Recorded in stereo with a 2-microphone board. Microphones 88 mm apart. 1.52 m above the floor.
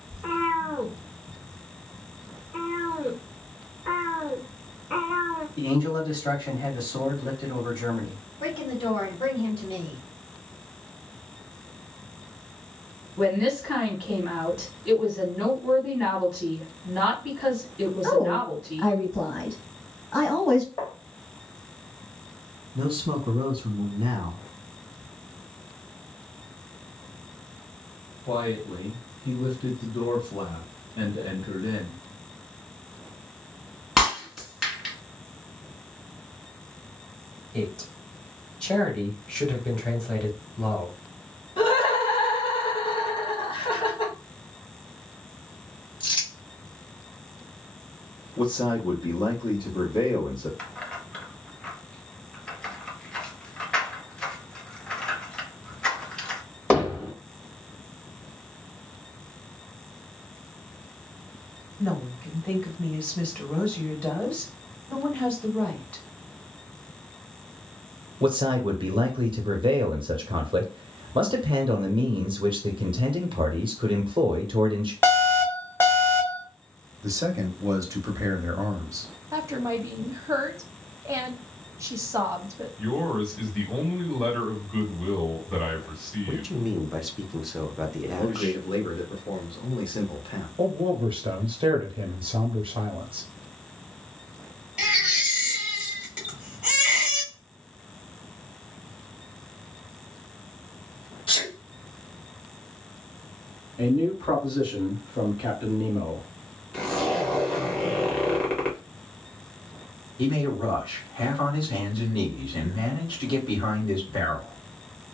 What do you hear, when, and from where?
0.1 s a cat meowing: 5° right (ahead or behind), 1.1 m
5.6 s a man speaking: 55° left (ahead or behind), 1.4 m
8.4 s a woman speaking: 80° left, 1.4 m
13.2 s a woman speaking: 10° left (ahead or behind), 1.1 m
18.0 s a woman speaking: 20° left (ahead or behind), 1.4 m
20.8 s tapping: 55° left (ahead or behind), 0.6 m
22.8 s a man speaking: 70° right (ahead or behind), 1.1 m
28.3 s a man speaking: 65° left (ahead or behind), 1.1 m
34.0 s breaking glass: centre (ahead or behind), 1.3 m
37.5 s a man speaking: 10° left (ahead or behind), 1.1 m
41.6 s laughter: 75° left (ahead or behind), 1.2 m
46.0 s crumpling: 65° left (ahead or behind), 1.5 m
48.4 s a man speaking: 60° left (ahead or behind), 1.1 m
50.6 s keys jangling: 10° left (ahead or behind), 0.6 m
56.7 s hammering: 10° left (ahead or behind), 1.2 m
61.8 s a woman speaking: 15° left (ahead or behind), 1.1 m
68.2 s a man speaking: 70° right (ahead or behind), 0.8 m
75.0 s an alarm: 25° left (ahead or behind), 0.6 m
77.0 s a man speaking: 35° right (ahead or behind), 0.7 m
79.3 s a woman speaking: 35° right (ahead or behind), 0.7 m
82.8 s a man speaking: 10° left (ahead or behind), 1.1 m
86.3 s a man speaking: 5° right (ahead or behind), 0.6 m
88.1 s a man speaking: 75° left (ahead or behind), 0.7 m
90.6 s a man speaking: 80° right, 0.8 m
94.8 s a baby crying: 10° right (ahead or behind), 0.9 m
101.3 s a sneeze: 75° left (ahead or behind), 0.9 m
103.8 s a man speaking: 60° left (ahead or behind), 1.4 m
106.7 s a zipper: 10° left (ahead or behind), 1.0 m
110.2 s a man speaking: 60° left (ahead or behind), 1.4 m